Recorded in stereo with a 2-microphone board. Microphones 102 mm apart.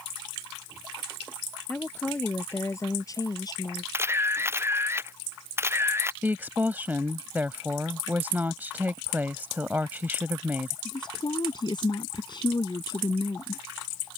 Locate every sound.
1.7 s a woman speaking: 15° left (ahead or behind); by 3.8 s 45° left (ahead or behind)
3.9 s a camera shutter: 25° right (ahead or behind)
6.2 s a woman speaking: 20° right (ahead or behind)
10.8 s a woman speaking: 50° left (ahead or behind)